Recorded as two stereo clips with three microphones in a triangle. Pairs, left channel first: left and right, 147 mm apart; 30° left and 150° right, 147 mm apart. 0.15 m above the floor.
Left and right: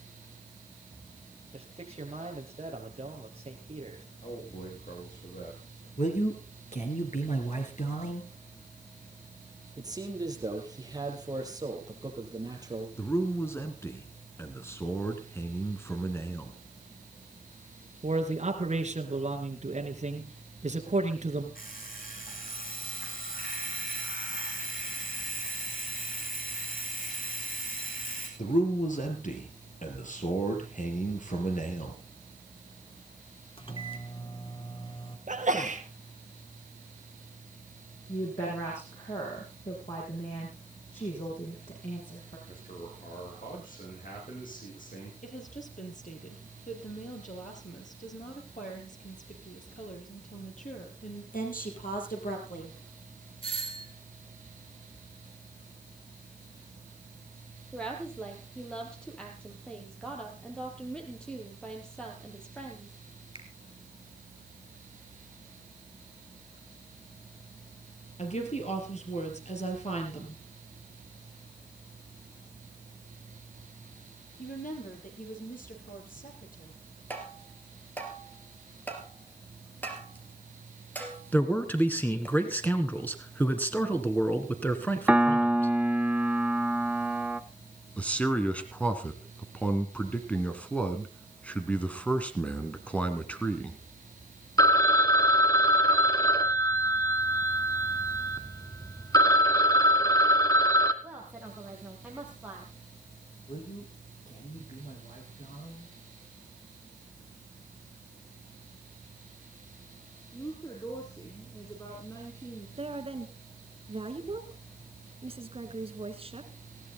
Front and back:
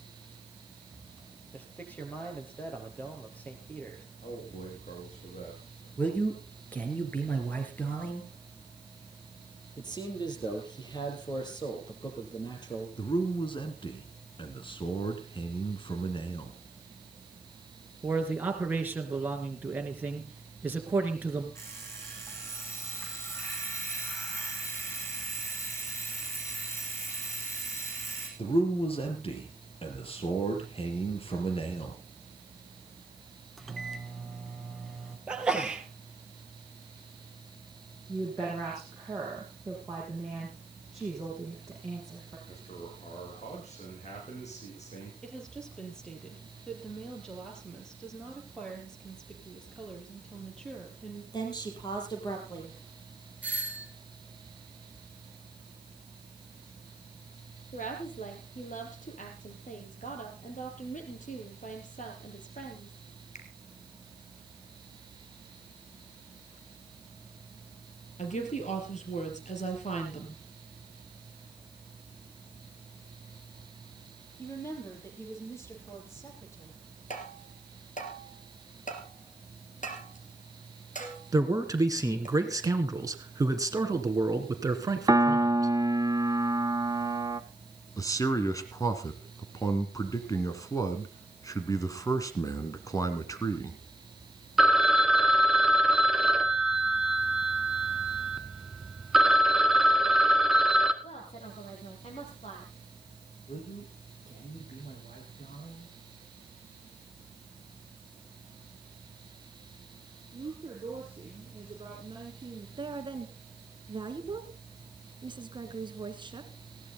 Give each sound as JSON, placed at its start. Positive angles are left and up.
{"t": 1.5, "sound": "a man speaking", "azimuth_deg": -45, "distance_m": 3.5}
{"t": 4.2, "sound": "a man speaking", "azimuth_deg": 60, "distance_m": 7.0}
{"t": 6.0, "sound": "a man speaking", "azimuth_deg": 105, "distance_m": 2.5}
{"t": 9.8, "sound": "a man speaking", "azimuth_deg": -30, "distance_m": 4.0}
{"t": 13.0, "sound": "a man speaking", "azimuth_deg": 30, "distance_m": 1.7}
{"t": 18.0, "sound": "a man speaking", "azimuth_deg": -75, "distance_m": 2.5}
{"t": 21.6, "sound": "an alarm clock", "azimuth_deg": 100, "distance_m": 5.5}
{"t": 28.4, "sound": "a man speaking", "azimuth_deg": 75, "distance_m": 3.5}
{"t": 33.6, "sound": "a microwave", "azimuth_deg": 120, "distance_m": 1.3}
{"t": 35.3, "sound": "a sneeze", "azimuth_deg": -65, "distance_m": 3.0}
{"t": 38.1, "sound": "a woman speaking", "azimuth_deg": 125, "distance_m": 5.5}
{"t": 42.5, "sound": "a man speaking", "azimuth_deg": 70, "distance_m": 8.0}
{"t": 45.2, "sound": "a woman speaking", "azimuth_deg": 115, "distance_m": 4.0}
{"t": 51.3, "sound": "a woman speaking", "azimuth_deg": 90, "distance_m": 5.0}
{"t": 53.4, "sound": "a doorbell", "azimuth_deg": 135, "distance_m": 3.5}
{"t": 57.7, "sound": "a woman speaking", "azimuth_deg": 5, "distance_m": 4.0}
{"t": 63.4, "sound": "a finger snap", "azimuth_deg": 50, "distance_m": 2.5}
{"t": 68.2, "sound": "a woman speaking", "azimuth_deg": 55, "distance_m": 3.5}
{"t": 74.4, "sound": "a woman speaking", "azimuth_deg": 100, "distance_m": 4.0}
{"t": 77.1, "sound": "tapping", "azimuth_deg": 15, "distance_m": 3.0}
{"t": 81.3, "sound": "a man speaking", "azimuth_deg": 165, "distance_m": 1.9}
{"t": 85.1, "sound": "a piano", "azimuth_deg": -155, "distance_m": 0.7}
{"t": 88.0, "sound": "a man speaking", "azimuth_deg": 25, "distance_m": 1.6}
{"t": 94.6, "sound": "a phone ringing", "azimuth_deg": 125, "distance_m": 1.0}
{"t": 101.0, "sound": "a woman speaking", "azimuth_deg": -10, "distance_m": 5.0}
{"t": 103.5, "sound": "a man speaking", "azimuth_deg": 60, "distance_m": 6.5}
{"t": 110.3, "sound": "a woman speaking", "azimuth_deg": 160, "distance_m": 4.0}
{"t": 112.8, "sound": "a woman speaking", "azimuth_deg": -110, "distance_m": 1.9}